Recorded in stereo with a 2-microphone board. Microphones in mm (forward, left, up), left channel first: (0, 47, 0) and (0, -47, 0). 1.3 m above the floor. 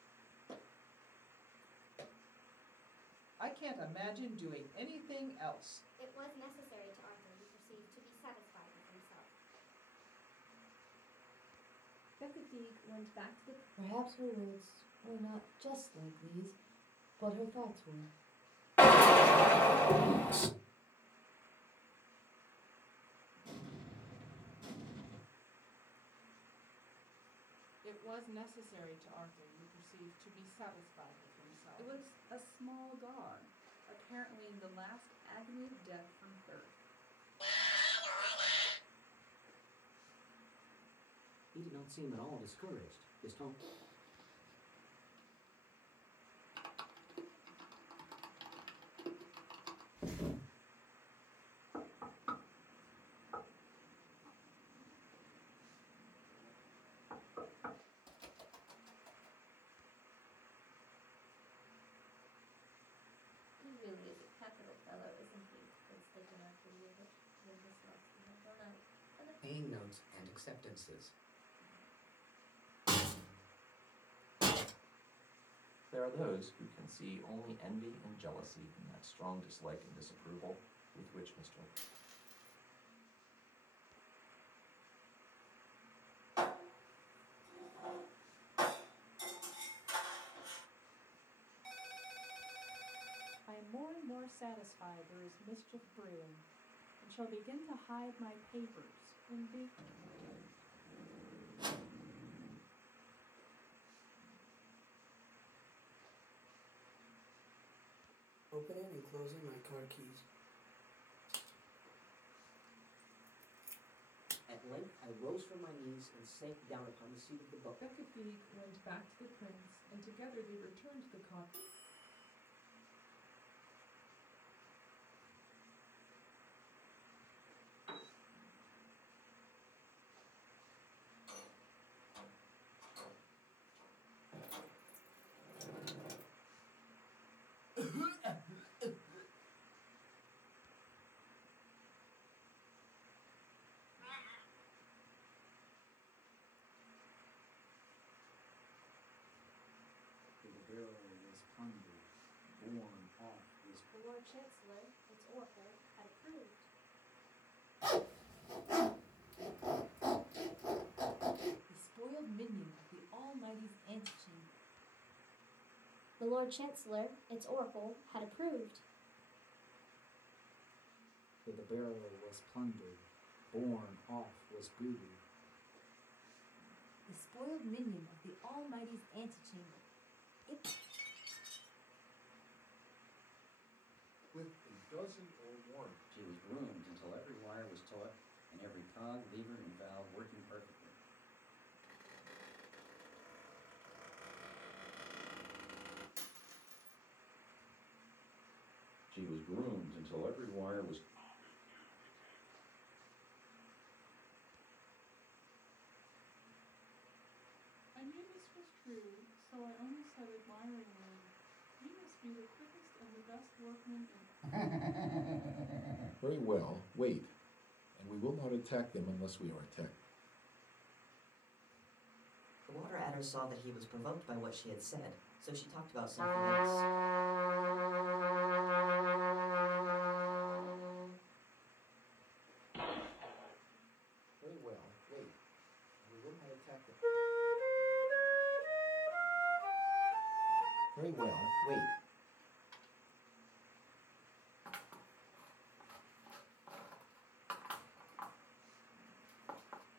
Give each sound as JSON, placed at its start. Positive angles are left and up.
{"t": 0.5, "sound": "footsteps", "side_deg": -50, "distance_m": 2.0}
{"t": 3.4, "sound": "a woman speaking", "side_deg": -55, "distance_m": 0.8}
{"t": 6.0, "sound": "a woman speaking", "side_deg": 40, "distance_m": 1.0}
{"t": 12.2, "sound": "a woman speaking", "side_deg": 20, "distance_m": 0.9}
{"t": 13.8, "sound": "a woman speaking", "side_deg": -80, "distance_m": 0.9}
{"t": 18.8, "sound": "a drill", "side_deg": 20, "distance_m": 0.9}
{"t": 23.4, "sound": "an explosion", "side_deg": -55, "distance_m": 2.0}
{"t": 27.8, "sound": "a woman speaking", "side_deg": -80, "distance_m": 1.6}
{"t": 31.8, "sound": "a woman speaking", "side_deg": -55, "distance_m": 0.7}
{"t": 37.4, "sound": "a shout", "side_deg": 80, "distance_m": 0.5}
{"t": 41.5, "sound": "a man speaking", "side_deg": -30, "distance_m": 2.0}
{"t": 43.6, "sound": "typing on a keyboard", "side_deg": -55, "distance_m": 0.5}
{"t": 50.0, "sound": "a thud", "side_deg": -15, "distance_m": 0.9}
{"t": 51.7, "sound": "knocking", "side_deg": -25, "distance_m": 1.8}
{"t": 58.1, "sound": "a bird", "side_deg": -65, "distance_m": 2.5}
{"t": 63.6, "sound": "a woman speaking", "side_deg": -70, "distance_m": 1.7}
{"t": 69.4, "sound": "a man speaking", "side_deg": 50, "distance_m": 0.9}
{"t": 72.9, "sound": "a rattle", "side_deg": -55, "distance_m": 1.8}
{"t": 75.9, "sound": "a man speaking", "side_deg": 15, "distance_m": 1.0}
{"t": 81.8, "sound": "a dropped coin", "side_deg": 0, "distance_m": 0.7}
{"t": 86.4, "sound": "dishes clattering", "side_deg": -45, "distance_m": 1.7}
{"t": 91.6, "sound": "a ringtone", "side_deg": 0, "distance_m": 1.2}
{"t": 93.5, "sound": "a woman speaking", "side_deg": -25, "distance_m": 0.7}
{"t": 99.8, "sound": "a sliding door", "side_deg": -15, "distance_m": 1.4}
{"t": 101.6, "sound": "a whoosh", "side_deg": -50, "distance_m": 0.5}
{"t": 108.5, "sound": "keys jangling", "side_deg": -30, "distance_m": 0.5}
{"t": 114.5, "sound": "a man speaking", "side_deg": -75, "distance_m": 1.4}
{"t": 117.8, "sound": "a woman speaking", "side_deg": 55, "distance_m": 1.0}
{"t": 121.5, "sound": "a bell", "side_deg": -35, "distance_m": 1.9}
{"t": 127.9, "sound": "a piano", "side_deg": -75, "distance_m": 1.4}
{"t": 131.3, "sound": "a rattle", "side_deg": -65, "distance_m": 2.0}
{"t": 134.3, "sound": "dripping", "side_deg": -35, "distance_m": 1.8}
{"t": 137.8, "sound": "a cough", "side_deg": -85, "distance_m": 1.1}
{"t": 144.0, "sound": "a cat meowing", "side_deg": -20, "distance_m": 1.4}
{"t": 150.4, "sound": "a man speaking", "side_deg": -10, "distance_m": 0.9}
{"t": 153.9, "sound": "a woman speaking", "side_deg": -30, "distance_m": 1.9}
{"t": 157.8, "sound": "a zipper", "side_deg": -40, "distance_m": 2.5}
{"t": 161.7, "sound": "a woman speaking", "side_deg": -80, "distance_m": 1.0}
{"t": 164.1, "sound": "a snare drum", "side_deg": 45, "distance_m": 1.3}
{"t": 166.2, "sound": "a woman speaking", "side_deg": -65, "distance_m": 0.6}
{"t": 171.5, "sound": "a man speaking", "side_deg": 65, "distance_m": 0.6}
{"t": 177.1, "sound": "a woman speaking", "side_deg": 30, "distance_m": 0.6}
{"t": 180.6, "sound": "dishes clattering", "side_deg": -70, "distance_m": 1.2}
{"t": 184.3, "sound": "a man speaking", "side_deg": 20, "distance_m": 1.0}
{"t": 186.1, "sound": "a man speaking", "side_deg": 50, "distance_m": 0.9}
{"t": 191.8, "sound": "a squeak", "side_deg": -20, "distance_m": 1.2}
{"t": 196.2, "sound": "a dropped coin", "side_deg": -30, "distance_m": 0.7}
{"t": 199.1, "sound": "a man speaking", "side_deg": -80, "distance_m": 1.0}
{"t": 201.2, "sound": "whispering", "side_deg": -15, "distance_m": 1.0}
{"t": 207.9, "sound": "a woman speaking", "side_deg": -15, "distance_m": 1.0}
{"t": 214.4, "sound": "laughter", "side_deg": -50, "distance_m": 2.5}
{"t": 216.2, "sound": "a man speaking", "side_deg": 80, "distance_m": 0.5}
{"t": 222.7, "sound": "a man speaking", "side_deg": -45, "distance_m": 1.4}
{"t": 226.2, "sound": "a trumpet", "side_deg": -35, "distance_m": 2.5}
{"t": 232.7, "sound": "a gunshot", "side_deg": -25, "distance_m": 0.9}
{"t": 234.4, "sound": "a man speaking", "side_deg": -55, "distance_m": 0.9}
{"t": 237.0, "sound": "a flute", "side_deg": -25, "distance_m": 0.9}
{"t": 241.0, "sound": "a man speaking", "side_deg": 0, "distance_m": 0.7}
{"t": 242.4, "sound": "a dropped coin", "side_deg": -35, "distance_m": 1.5}
{"t": 244.7, "sound": "scissors", "side_deg": -15, "distance_m": 0.7}